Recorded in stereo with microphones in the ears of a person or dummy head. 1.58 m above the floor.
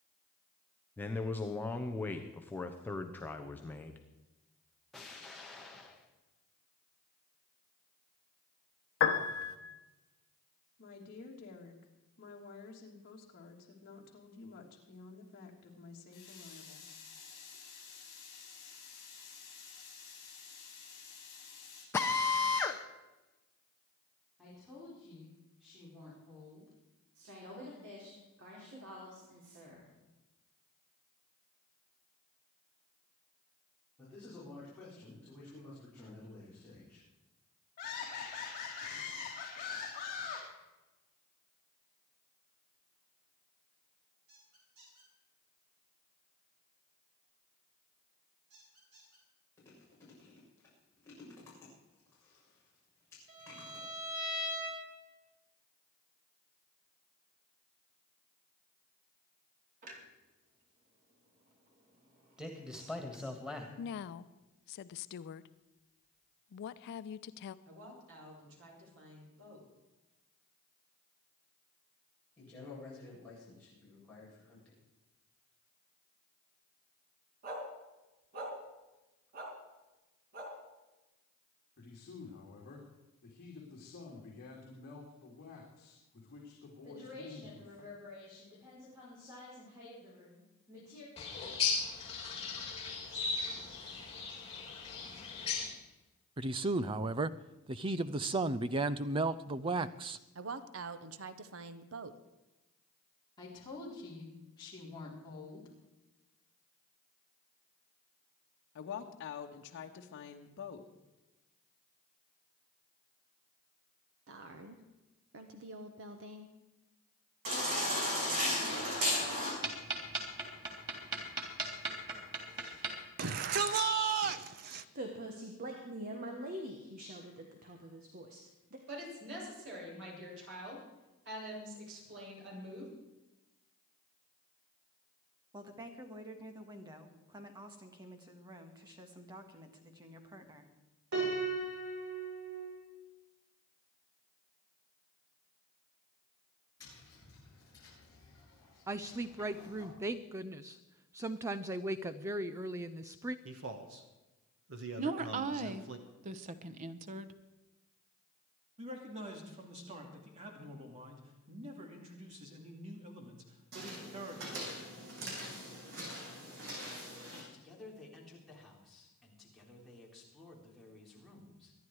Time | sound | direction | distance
1.0 | a man speaking | 5° left (ahead or behind) | 1.0 m
4.9 | an explosion | 5° right (ahead or behind) | 1.8 m
9.0 | a piano | 45° left (ahead or behind) | 1.2 m
10.8 | a woman speaking | 50° left (ahead or behind) | 3 m
16.1 | a running tap | 25° left (ahead or behind) | 8 m
21.9 | a drill | 10° left (ahead or behind) | 0.8 m
24.4 | a woman speaking | 5° right (ahead or behind) | 4.5 m
27.1 | a woman speaking | 80° right | 4.5 m
34.0 | a man speaking | 5° left (ahead or behind) | 5.5 m
37.8 | laughter | 45° left (ahead or behind) | 3 m
44.3 | a squeak | 75° right (ahead or behind) | 8.5 m
49.6 | chewing | 10° left (ahead or behind) | 7 m
53.3 | a violin | 65° right (ahead or behind) | 7.5 m
59.8 | a clunk | 50° right (ahead or behind) | 2.5 m
62.4 | a man speaking | 5° right (ahead or behind) | 1.7 m
63.8 | a woman speaking | 55° left (ahead or behind) | 0.7 m
67.7 | a woman speaking | 80° right | 6 m
72.4 | a man speaking | 5° left (ahead or behind) | 9 m
77.4 | a dog barking | 60° right (ahead or behind) | 3.5 m
81.8 | a man speaking | 50° left (ahead or behind) | 3 m
86.8 | a woman speaking | 20° right (ahead or behind) | 5.5 m
91.2 | a bird | 30° left (ahead or behind) | 3.5 m
96.4 | a man speaking | 30° right (ahead or behind) | 0.5 m
100.3 | a woman speaking | 85° right | 1.0 m
103.4 | a woman speaking | 20° left (ahead or behind) | 4 m
108.8 | a woman speaking | 60° left (ahead or behind) | 1.6 m
114.3 | a woman speaking | 80° right | 1.2 m
117.5 | a baby crying | 50° right (ahead or behind) | 6 m
119.6 | ticking | 25° right (ahead or behind) | 3 m
123.2 | a shout | 55° right (ahead or behind) | 0.9 m
125.0 | a woman speaking | 50° right (ahead or behind) | 1.5 m
128.9 | a woman speaking | 75° right (ahead or behind) | 7.5 m
135.5 | a woman speaking | 25° right (ahead or behind) | 1.8 m
141.1 | a piano | 75° right (ahead or behind) | 6 m
146.8 | tapping | 15° left (ahead or behind) | 8.5 m
148.9 | a woman speaking | 20° right (ahead or behind) | 0.5 m
153.4 | a man speaking | 80° right | 1.4 m
155.0 | a woman speaking | 45° right (ahead or behind) | 1.0 m
158.8 | a man speaking | 40° right (ahead or behind) | 2.5 m
163.7 | footsteps | 70° right (ahead or behind) | 5 m
167.5 | a man speaking | 5° right (ahead or behind) | 4 m